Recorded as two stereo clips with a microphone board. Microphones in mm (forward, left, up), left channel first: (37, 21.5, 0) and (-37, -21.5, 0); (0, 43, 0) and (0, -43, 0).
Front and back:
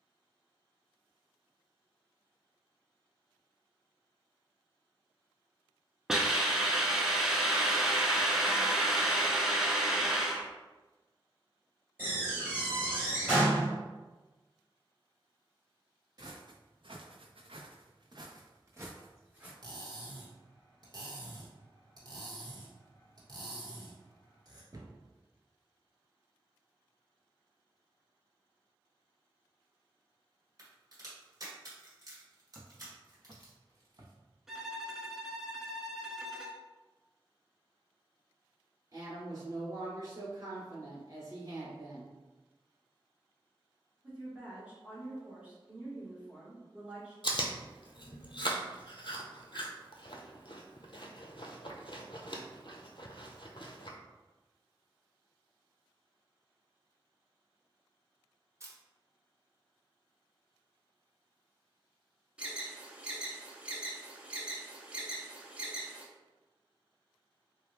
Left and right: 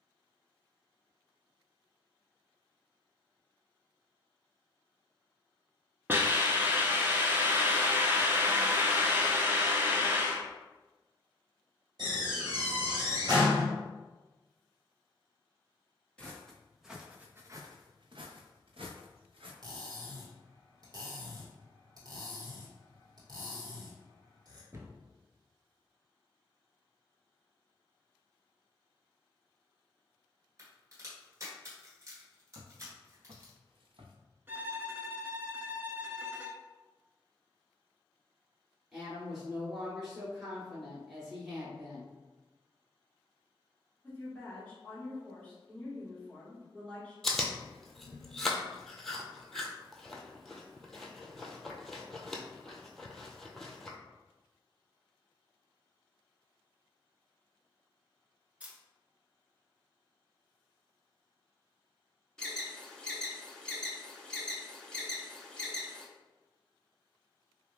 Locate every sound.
6.1 s a hiss: 75° right, 0.6 m
12.0 s a door slam: 85° right, 1.8 m
16.2 s footsteps: 170° left, 1.1 m; by 19.5 s 80° right, 1.3 m
19.6 s cutlery clinking: 120° right, 1.3 m
24.7 s a cupboard door: 130° right, 0.7 m
30.6 s a crack: 125° right, 1.6 m
32.5 s footsteps: 65° right, 0.9 m; by 34.1 s 105° right, 1.2 m
34.5 s a violin: 70° right, 0.5 m
38.9 s a woman speaking: straight behind, 1.8 m
44.0 s a woman speaking: 145° left, 1.6 m
47.2 s chewing: 5° left, 0.5 m
58.6 s a camera shutter: 150° right, 0.9 m
62.4 s an alarm: 155° left, 0.8 m